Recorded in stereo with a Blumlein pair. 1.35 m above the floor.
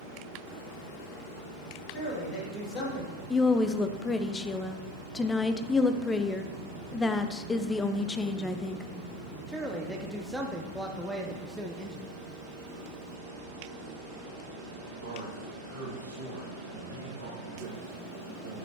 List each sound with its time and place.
1.9 s a man speaking: 30° left, 2.5 m
3.3 s a woman speaking: 15° left, 0.5 m
9.5 s a man speaking: 5° right, 0.6 m
15.0 s a man speaking: 70° right, 3 m